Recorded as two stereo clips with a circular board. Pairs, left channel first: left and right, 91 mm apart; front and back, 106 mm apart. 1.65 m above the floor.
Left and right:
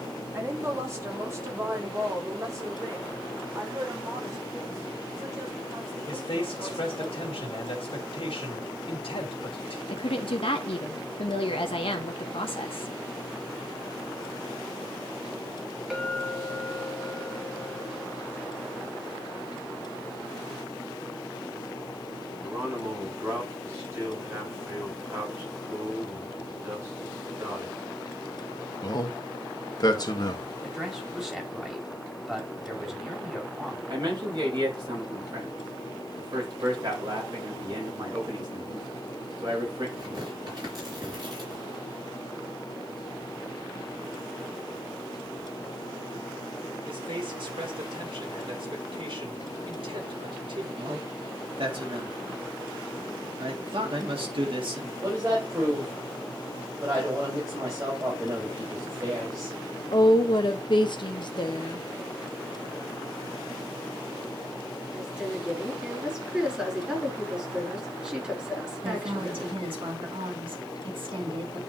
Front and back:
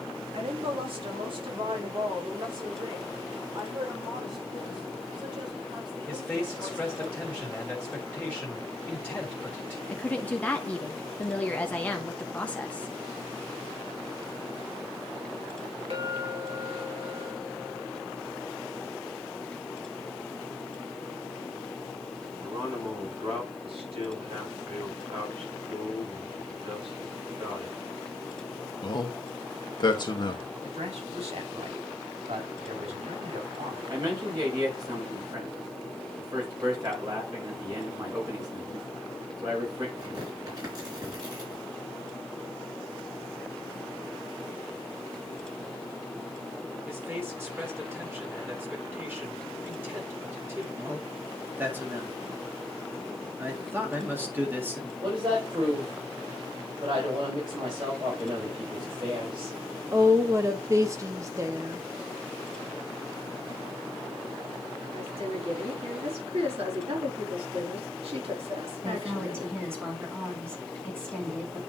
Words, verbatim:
And in the lustre most divine of all, the lesser ring, I heard a modest voice, such as perhaps the... His face expressed attention and expectation, intent but... I couldn't do that even, familiar as I am with the process. Geronimo dropped the still half-filled pouch of gold and dust got it. Oh, that's enough. The dress was set right, but there was nearly a part. I mentioned the idea to some of my friends. I first burst out laughing at the end of my opening sentence, so I refrained from it. His face expressed attention and expectation, intent to take me. That's enough. I thought I must do this. What does that prove? But I don't want to mix myself up in other people's affairs. Oh, what a Bastings there. Instead of giving and was criticizing other people's dinners, she took satisfaction. I fell into his while her arms extended.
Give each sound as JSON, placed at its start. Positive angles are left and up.
{"t": 0.3, "sound": "a woman speaking", "azimuth_deg": -150, "distance_m": 1.5}
{"t": 6.1, "sound": "a man speaking", "azimuth_deg": 80, "distance_m": 1.8}
{"t": 9.9, "sound": "a woman speaking", "azimuth_deg": 75, "distance_m": 0.8}
{"t": 15.9, "sound": "a clink", "azimuth_deg": -170, "distance_m": 2.5}
{"t": 22.4, "sound": "a man speaking", "azimuth_deg": -150, "distance_m": 5.5}
{"t": 28.8, "sound": "a man speaking", "azimuth_deg": 45, "distance_m": 1.3}
{"t": 30.6, "sound": "a man speaking", "azimuth_deg": -175, "distance_m": 2.0}
{"t": 33.9, "sound": "a man speaking", "azimuth_deg": -130, "distance_m": 3.5}
{"t": 40.0, "sound": "tearing paper", "azimuth_deg": -135, "distance_m": 4.5}
{"t": 46.9, "sound": "a man speaking", "azimuth_deg": -110, "distance_m": 3.0}
{"t": 50.8, "sound": "a man speaking", "azimuth_deg": -110, "distance_m": 2.0}
{"t": 55.0, "sound": "a woman speaking", "azimuth_deg": -140, "distance_m": 4.5}
{"t": 59.9, "sound": "a woman speaking", "azimuth_deg": 120, "distance_m": 1.0}
{"t": 64.9, "sound": "a woman speaking", "azimuth_deg": -170, "distance_m": 3.0}
{"t": 68.8, "sound": "a woman speaking", "azimuth_deg": -110, "distance_m": 2.0}